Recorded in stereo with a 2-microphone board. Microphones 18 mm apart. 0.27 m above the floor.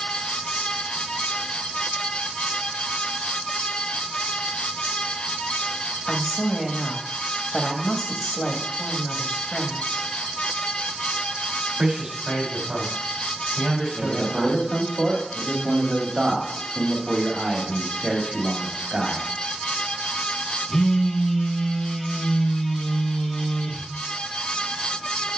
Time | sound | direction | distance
6.1 | a woman speaking | 30° left (ahead or behind) | 1.1 m
11.8 | a man speaking | 40° right (ahead or behind) | 1.9 m
13.9 | a man speaking | 35° right (ahead or behind) | 1.8 m
20.7 | a phone buzzing | 65° left (ahead or behind) | 2.5 m